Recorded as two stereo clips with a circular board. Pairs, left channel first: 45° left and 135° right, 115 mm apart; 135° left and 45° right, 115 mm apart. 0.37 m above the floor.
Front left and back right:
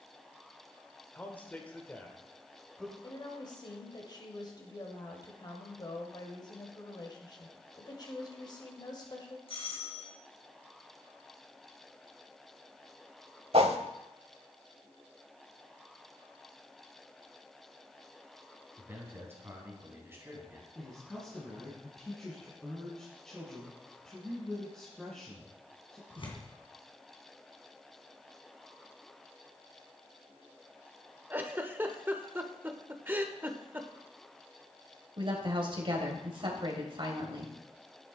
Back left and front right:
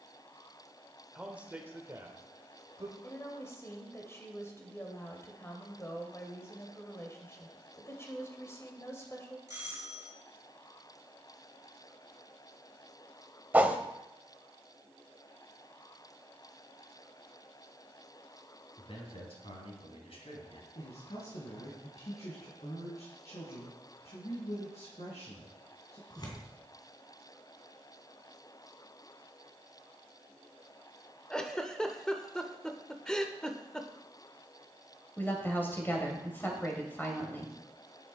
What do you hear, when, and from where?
1.1 s a man speaking: 20° left, 1.4 m; by 2.9 s 40° right, 1.7 m
3.0 s a woman speaking: 80° left, 1.9 m
9.5 s a doorbell: 15° left, 4 m
13.5 s a whoosh: 120° right, 0.8 m
18.8 s a man speaking: 155° left, 3 m
20.8 s a man speaking: 130° left, 3.5 m
26.1 s tearing paper: 85° left, 2.5 m
31.3 s a giggle: 155° right, 0.8 m
35.2 s a woman speaking: 160° right, 2 m